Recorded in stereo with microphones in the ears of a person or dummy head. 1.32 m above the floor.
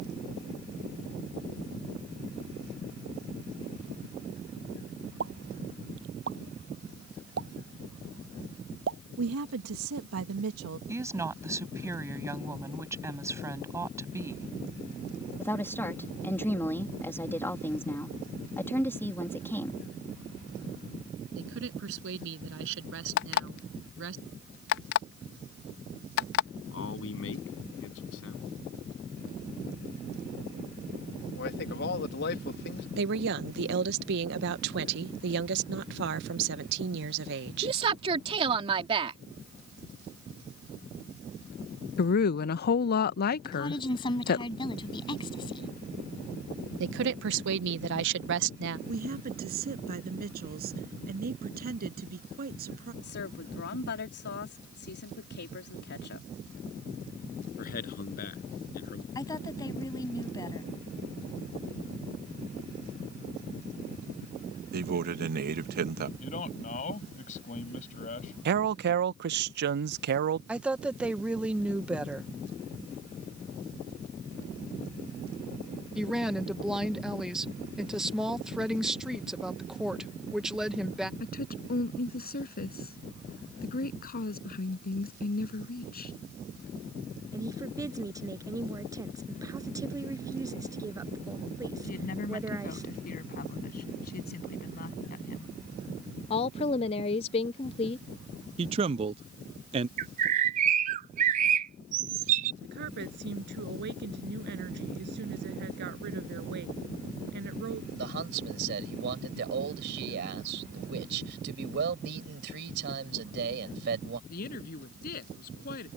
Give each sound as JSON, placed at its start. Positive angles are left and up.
{"t": 5.2, "sound": "a pop", "side_deg": -70}
{"t": 9.2, "sound": "a woman speaking", "side_deg": -85}
{"t": 10.9, "sound": "a woman speaking", "side_deg": -15}
{"t": 15.4, "sound": "a woman speaking", "side_deg": 10}
{"t": 21.4, "sound": "a woman speaking", "side_deg": -70}
{"t": 23.2, "sound": "an alarm clock", "side_deg": 60}
{"t": 26.7, "sound": "a man speaking", "side_deg": 75}
{"t": 31.4, "sound": "a man speaking", "side_deg": 60}
{"t": 33.0, "sound": "a woman speaking", "side_deg": -60}
{"t": 37.6, "sound": "a woman speaking", "side_deg": -35}
{"t": 42.0, "sound": "a woman speaking", "side_deg": 55}
{"t": 43.4, "sound": "a woman speaking", "side_deg": 25}
{"t": 46.8, "sound": "a woman speaking", "side_deg": -60}
{"t": 48.9, "sound": "a woman speaking", "side_deg": -50}
{"t": 53.0, "sound": "a woman speaking", "side_deg": 60}
{"t": 57.6, "sound": "a man speaking", "side_deg": 50}
{"t": 59.1, "sound": "a woman speaking", "side_deg": 20}
{"t": 64.7, "sound": "a man speaking", "side_deg": -55}
{"t": 66.2, "sound": "a man speaking", "side_deg": 40}
{"t": 68.5, "sound": "a man speaking", "side_deg": -60}
{"t": 70.5, "sound": "a woman speaking", "side_deg": -5}
{"t": 76.0, "sound": "a woman speaking", "side_deg": -5}
{"t": 81.2, "sound": "a woman speaking", "side_deg": 55}
{"t": 87.3, "sound": "a woman speaking", "side_deg": -20}
{"t": 91.8, "sound": "a woman speaking", "side_deg": 55}
{"t": 96.3, "sound": "a woman speaking", "side_deg": 30}
{"t": 98.6, "sound": "a man speaking", "side_deg": -25}
{"t": 100.0, "sound": "a bird", "side_deg": -45}
{"t": 102.6, "sound": "a woman speaking", "side_deg": -65}
{"t": 107.9, "sound": "a man speaking", "side_deg": -60}
{"t": 114.3, "sound": "a woman speaking", "side_deg": 50}